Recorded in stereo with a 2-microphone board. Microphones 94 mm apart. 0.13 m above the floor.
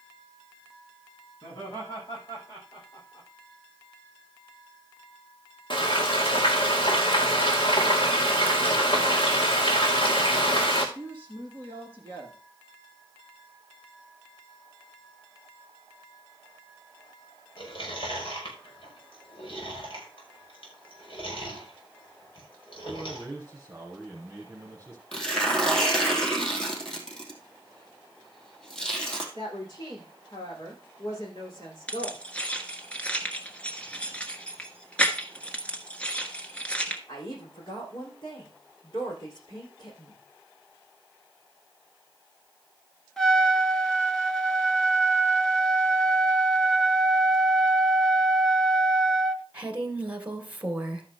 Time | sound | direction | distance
1.4 | laughter | 65° left (ahead or behind) | 8 m
5.7 | frying | 60° left (ahead or behind) | 2.5 m
10.9 | a woman speaking | 25° left (ahead or behind) | 5 m
17.6 | chewing | 60° left (ahead or behind) | 6 m
22.9 | a man speaking | 25° right (ahead or behind) | 3 m
25.1 | tearing paper | 5° left (ahead or behind) | 2.5 m
29.4 | a woman speaking | 50° left (ahead or behind) | 8 m
31.9 | keys jangling | 15° left (ahead or behind) | 1.4 m
37.1 | a woman speaking | 50° left (ahead or behind) | 7 m
43.2 | a trumpet | 5° left (ahead or behind) | 0.7 m
49.5 | a woman speaking | 15° right (ahead or behind) | 2.5 m